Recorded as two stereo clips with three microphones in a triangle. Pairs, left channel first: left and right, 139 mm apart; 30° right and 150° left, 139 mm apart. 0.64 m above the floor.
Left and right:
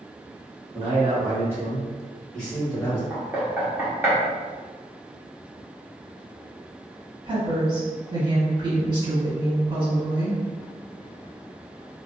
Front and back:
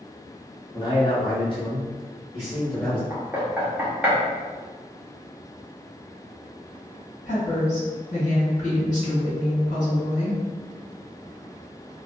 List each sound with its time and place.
0.7 s a man speaking: 70° right, 1.1 m; by 3.0 s 25° left, 1.4 m
3.1 s knocking: 145° right, 0.9 m
7.2 s a woman speaking: 35° right, 1.8 m